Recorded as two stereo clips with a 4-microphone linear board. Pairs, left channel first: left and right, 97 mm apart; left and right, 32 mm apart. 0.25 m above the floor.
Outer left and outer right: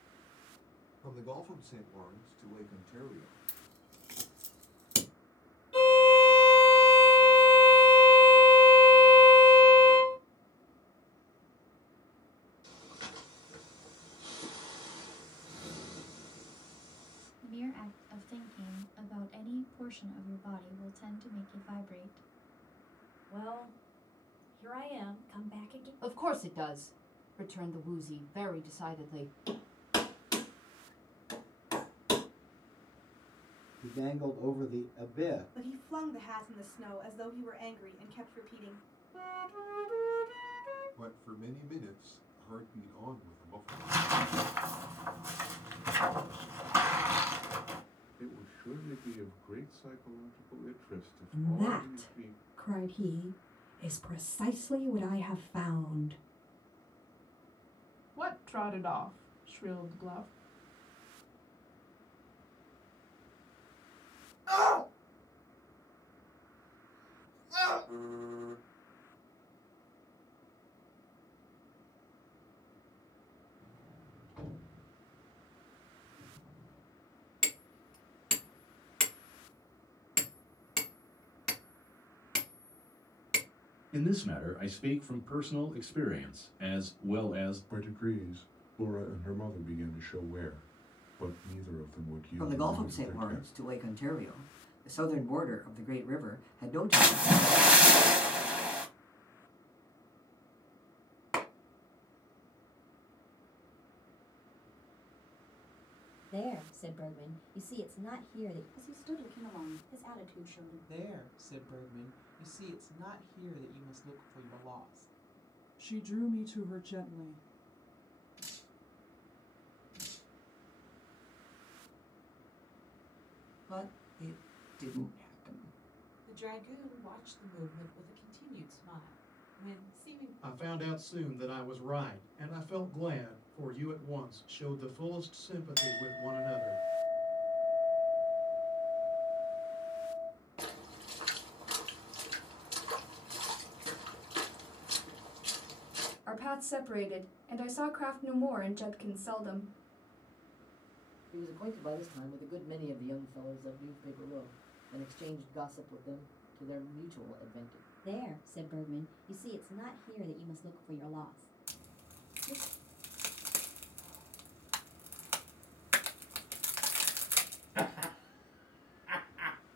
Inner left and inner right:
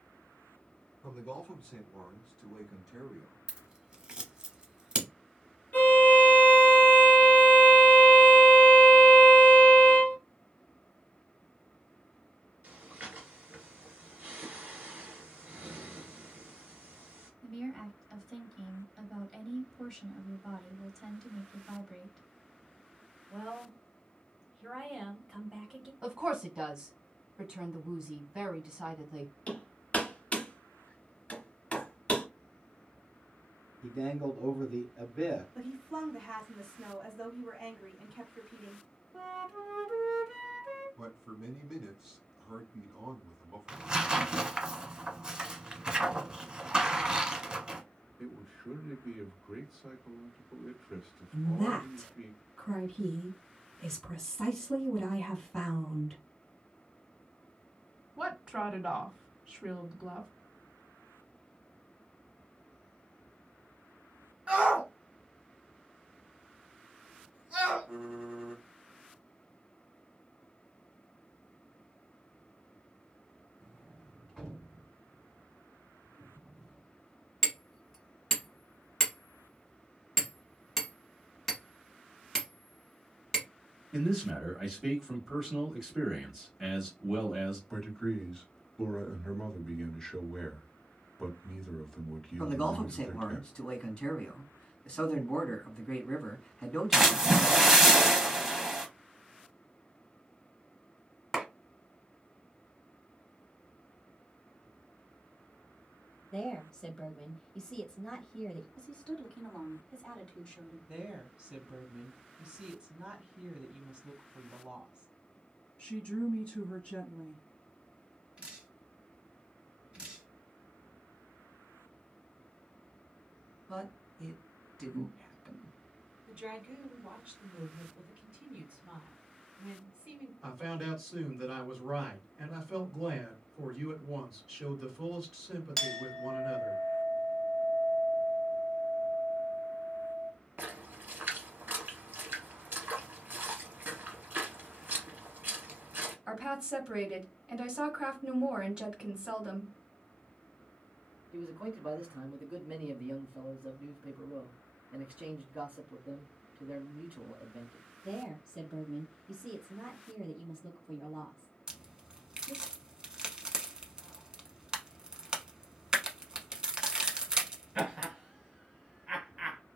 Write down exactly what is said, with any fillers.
From the Gulf of Saint Lawrence to Lake Ontario. The mere act of thinking about any portion of your body will tend to make it vibrate. Well, here I am, come back again. Of course it does, returned the woozy very decidedly. He dangled over the abyss. But he flung the hat in the snow as though he were angry and kept repeating. But for many minutes, the heart beat on with a muffled. It will surely be of great psychological interest if all that, these be... cried he, is precisely what I have found. What trotted off? Shrilled Bluff. Oh! Oh! In this matter, I speak from personal experience, as well as... By degrees, Laura and her mother began to show wear, but neither of them would yield. From the Gulf of Saint Lawrence to Lake Ontario, the southern border of the Great River had no time. There, said Bergman. You see, it's not here that... As he stood looking along, his attitude showed it. There, said Bergman. You see, it's not here that you must look for the lost. She drew me to her gently. But it didn't happen. The dragoon watched the movement with a continued smile, when seeming... I found out soon that I was right, and I felt glad, for you at once showed the fullest sympathy with one another. Our paths separated, and I saw Kraft no more and Judkins seldom. He was acquainted by this time with a good many of the young fellows of Newspaper Row, and exchanged gossip with them to their mutual advantage. There, said Bergman. You see, it's not here that you must look for your loss. This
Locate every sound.
1.0 s a man speaking: 40° left (ahead or behind), 1.3 m; by 3.4 s 15° right (ahead or behind), 1.4 m
3.5 s scissors: 30° right (ahead or behind), 0.8 m
5.7 s a violin: 65° left (ahead or behind), 0.8 m
12.6 s breathing: 50° right (ahead or behind), 1.4 m
17.4 s a woman speaking: 5° left (ahead or behind), 1.0 m
23.3 s a woman speaking: 20° right (ahead or behind), 1.1 m
26.0 s a woman speaking: 25° right (ahead or behind), 1.2 m
29.5 s hammering: 40° left (ahead or behind), 1.0 m
33.8 s a man speaking: 25° left (ahead or behind), 1.3 m
35.5 s a woman speaking: centre (ahead or behind), 1.5 m
39.1 s a flute: 5° right (ahead or behind), 0.9 m
41.0 s a man speaking: 20° right (ahead or behind), 1.1 m
43.7 s tearing paper: 30° right (ahead or behind), 1.0 m
48.2 s a man speaking: 5° right (ahead or behind), 1.8 m
51.3 s a woman speaking: 10° left (ahead or behind), 2 m
58.2 s a woman speaking: 15° right (ahead or behind), 1.9 m
64.5 s a shout: 35° right (ahead or behind), 1.7 m
67.9 s typing on a keyboard: 20° right (ahead or behind), 1.3 m
73.6 s a sliding door: 5° right (ahead or behind), 2 m
77.4 s hammering: 5° left (ahead or behind), 1.2 m
83.9 s a man speaking: 10° right (ahead or behind), 1.1 m
87.7 s a man speaking: 15° left (ahead or behind), 1.3 m
92.4 s a man speaking: 20° left (ahead or behind), 1.7 m
96.9 s a splash: 10° right (ahead or behind), 0.8 m
101.3 s a clap: 5° right (ahead or behind), 1.2 m
106.3 s a woman speaking: 20° left (ahead or behind), 0.9 m
108.8 s a woman speaking: 25° left (ahead or behind), 1.5 m
110.9 s a woman speaking: 35° right (ahead or behind), 1.2 m
115.8 s a woman speaking: 30° left (ahead or behind), 1.8 m
118.4 s dripping: 30° right (ahead or behind), 1.3 m
123.7 s a woman speaking: 5° left (ahead or behind), 2.0 m
126.3 s a woman speaking: 30° right (ahead or behind), 1.8 m
130.4 s a man speaking: centre (ahead or behind), 1.6 m
135.8 s a clink: 10° left (ahead or behind), 0.5 m
140.6 s a splash: 70° right (ahead or behind), 0.9 m
146.3 s a woman speaking: 25° right (ahead or behind), 1.2 m
151.3 s a man speaking: 40° right (ahead or behind), 1.5 m
158.0 s a woman speaking: 5° right (ahead or behind), 1.2 m
161.7 s a crack: 20° right (ahead or behind), 0.6 m
167.8 s laughter: 15° right (ahead or behind), 1.3 m